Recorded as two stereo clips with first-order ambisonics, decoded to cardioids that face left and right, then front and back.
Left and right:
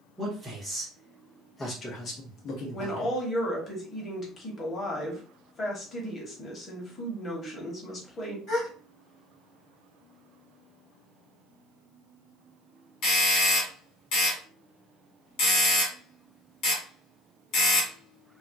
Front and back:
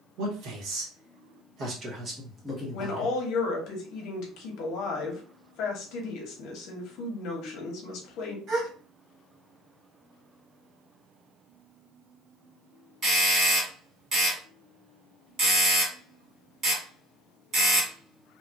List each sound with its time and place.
0.2 s a man speaking: 170° right, 1.2 m; by 3.1 s 80° left, 1.0 m
2.7 s a woman speaking: 25° left, 1.0 m
8.5 s a gasp: 135° left, 1.9 m
13.0 s a doorbell: 120° left, 1.9 m